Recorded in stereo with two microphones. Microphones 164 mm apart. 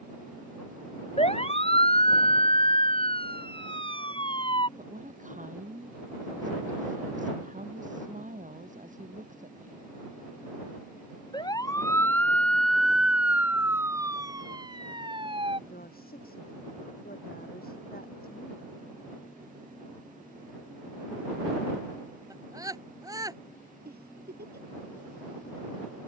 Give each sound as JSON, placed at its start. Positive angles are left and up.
{"t": 1.2, "sound": "a siren", "side_deg": 40}
{"t": 4.8, "sound": "a woman speaking", "side_deg": -50}
{"t": 11.3, "sound": "a siren", "side_deg": 30}
{"t": 15.7, "sound": "a woman speaking", "side_deg": 65}
{"t": 22.3, "sound": "a scream", "side_deg": -20}
{"t": 23.9, "sound": "a giggle", "side_deg": -75}